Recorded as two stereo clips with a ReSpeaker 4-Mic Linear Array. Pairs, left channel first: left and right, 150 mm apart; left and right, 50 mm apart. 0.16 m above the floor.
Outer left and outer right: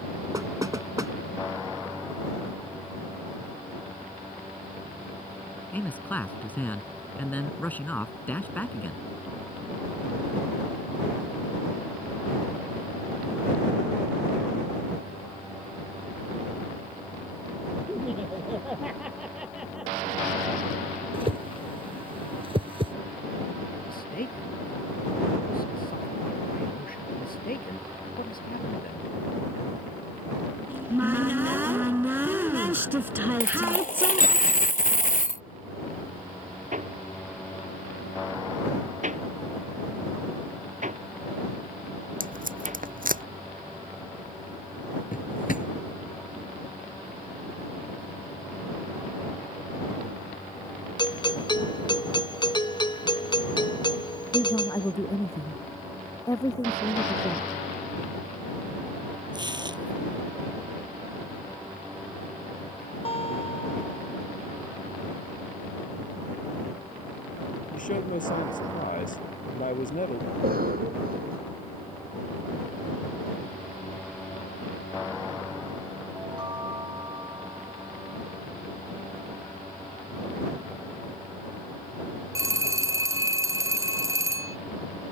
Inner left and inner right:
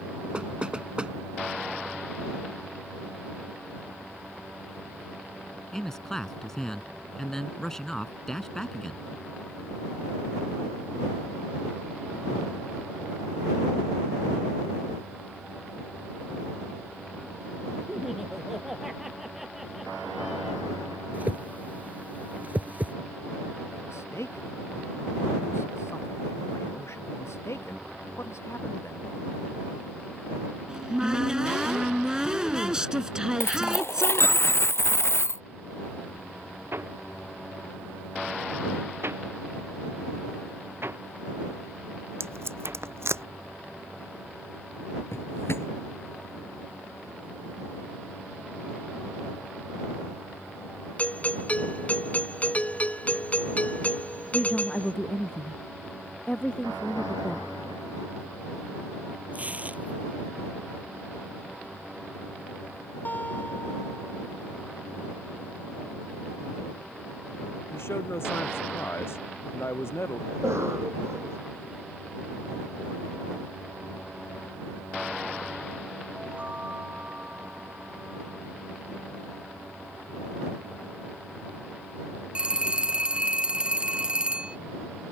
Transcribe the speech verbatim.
Amos clasped his hand, and then, rushing off, dashed back again. You know I will do anything. Everything for you to do. You showed no sign of surprise, and I was nettled.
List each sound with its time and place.
0.3 s knocking: 25° right (ahead or behind)
5.7 s a man speaking: 10° left (ahead or behind)
17.9 s laughter: 5° right (ahead or behind)
21.1 s a whoosh: 35° right (ahead or behind)
23.9 s a man speaking: 75° left (ahead or behind)
30.7 s a cupboard door: 15° right (ahead or behind)
33.4 s a dropped coin: 60° left (ahead or behind)
36.7 s hammering: 55° right (ahead or behind)
42.2 s tape being pulled: 65° right (ahead or behind)
45.1 s a drawer: 65° left (ahead or behind)
51.0 s a doorbell: 30° left (ahead or behind)
54.3 s a woman speaking: 25° left (ahead or behind)
59.3 s tearing paper: 30° right (ahead or behind)
63.0 s a guitar: 40° left (ahead or behind)
67.7 s a man speaking: 60° left (ahead or behind)
70.3 s a cough: 80° right
76.1 s a chime: 30° right (ahead or behind)
82.3 s a phone ringing: 20° right (ahead or behind)